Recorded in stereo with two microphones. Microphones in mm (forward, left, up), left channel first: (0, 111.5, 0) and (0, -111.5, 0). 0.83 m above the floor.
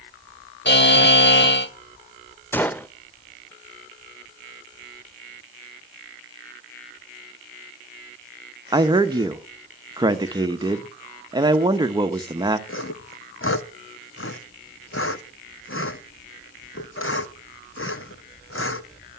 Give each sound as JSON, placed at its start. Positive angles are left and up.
{"t": 0.7, "sound": "a buzzer", "side_deg": 50, "distance_m": 0.8}
{"t": 2.5, "sound": "a gunshot", "side_deg": 10, "distance_m": 0.5}
{"t": 8.7, "sound": "a man speaking", "side_deg": -20, "distance_m": 0.8}
{"t": 12.7, "sound": "sawing", "side_deg": 70, "distance_m": 0.8}